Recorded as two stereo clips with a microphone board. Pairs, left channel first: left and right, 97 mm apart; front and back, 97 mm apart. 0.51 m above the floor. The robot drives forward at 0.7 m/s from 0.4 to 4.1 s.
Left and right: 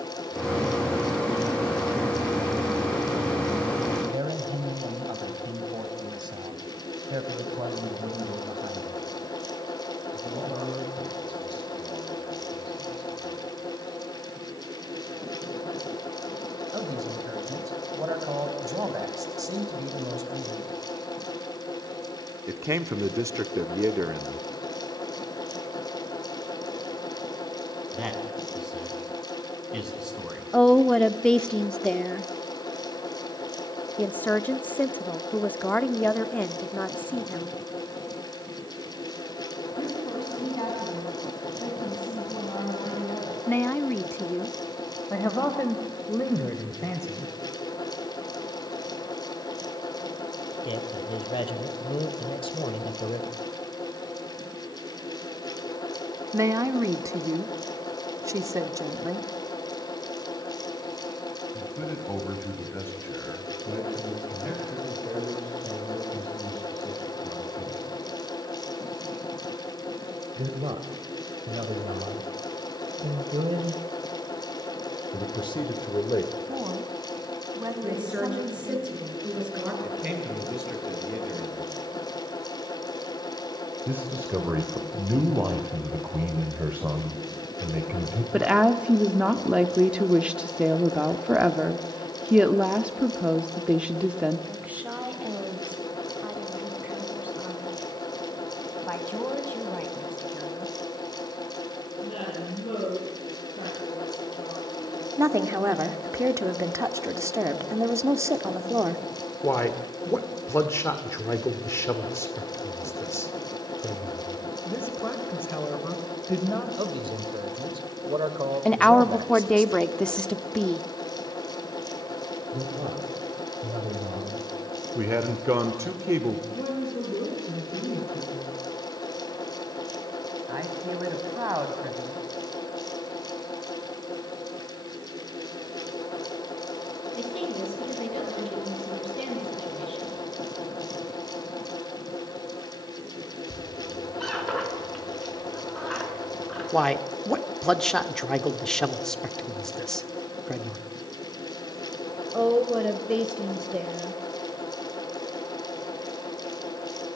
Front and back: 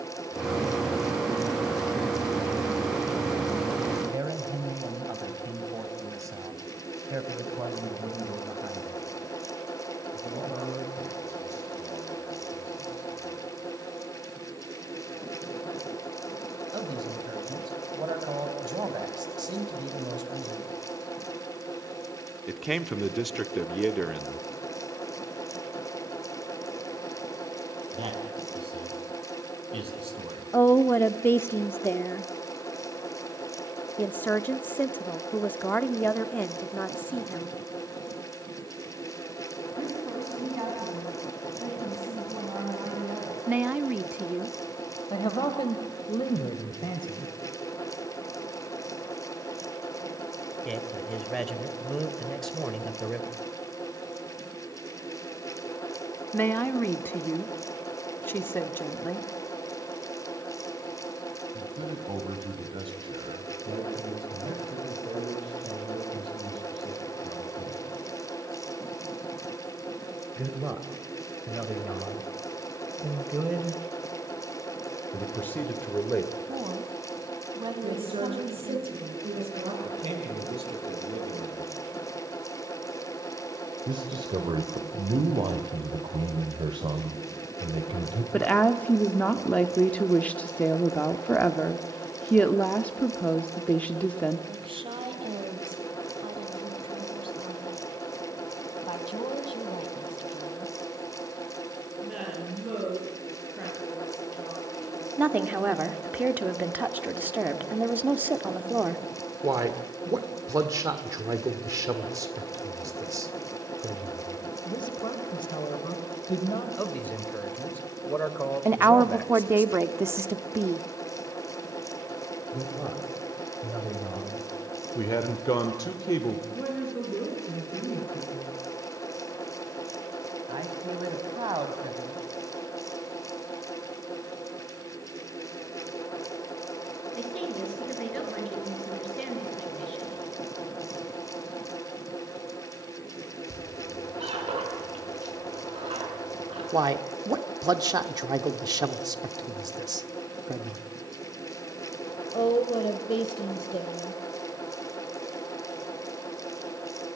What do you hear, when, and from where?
4.1 s a man speaking: 125° right, 3 m
10.1 s a man speaking: 60° left, 10 m
16.7 s a man speaking: 140° right, 3.5 m
22.5 s a man speaking: 90° right, 0.8 m
27.9 s a man speaking: 175° right, 4.5 m
30.5 s a woman speaking: 20° left, 0.8 m
34.0 s a woman speaking: 45° left, 0.7 m
39.8 s a woman speaking: 125° left, 5 m
43.5 s a woman speaking: 125° left, 0.7 m
45.1 s a man speaking: 30° left, 2 m
50.6 s a man speaking: 85° left, 2.0 m
56.3 s a woman speaking: 55° right, 1.0 m
61.5 s a man speaking: 155° left, 3.5 m
63.6 s a man speaking: 175° left, 9.5 m
70.4 s a man speaking: 105° right, 2.5 m
75.1 s a man speaking: 70° left, 2.0 m
76.5 s a woman speaking: 145° right, 3 m
77.8 s a woman speaking: 170° right, 8 m
79.8 s a man speaking: 170° right, 9 m
83.9 s a man speaking: 155° right, 1.7 m
88.3 s a woman speaking: 40° right, 1.1 m
94.5 s a woman speaking: 165° right, 3.5 m
98.9 s a woman speaking: 20° left, 2.5 m
102.0 s a woman speaking: 100° left, 9.5 m
105.2 s a woman speaking: 120° right, 1.3 m
109.4 s a man speaking: 140° left, 1.8 m
114.7 s a woman speaking: 25° left, 2.5 m
116.8 s a man speaking: 70° right, 2 m
118.7 s a woman speaking: 160° left, 0.9 m
122.5 s a man speaking: 95° right, 2.5 m
125.0 s a man speaking: 35° right, 1.5 m
126.5 s a woman speaking: 80° left, 9.5 m
130.5 s a man speaking: 145° right, 3 m
137.2 s a woman speaking: 80° left, 8 m
143.5 s a squeak: 175° left, 5 m
146.7 s a man speaking: 170° left, 1.0 m
152.3 s a woman speaking: 10° right, 2 m